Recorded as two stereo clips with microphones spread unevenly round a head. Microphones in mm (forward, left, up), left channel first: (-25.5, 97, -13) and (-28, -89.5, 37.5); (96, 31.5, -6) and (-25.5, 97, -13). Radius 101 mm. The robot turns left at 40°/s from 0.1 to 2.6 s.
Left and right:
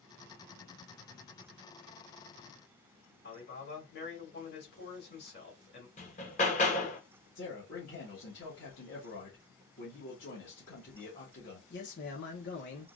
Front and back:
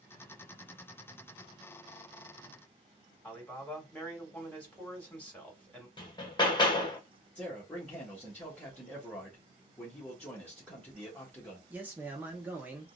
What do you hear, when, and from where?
3.2 s a man speaking: 50° left, 2.5 m
6.0 s hammering: 30° left, 1.1 m
7.3 s a man speaking: 50° left, 1.5 m
11.7 s a man speaking: 75° left, 0.9 m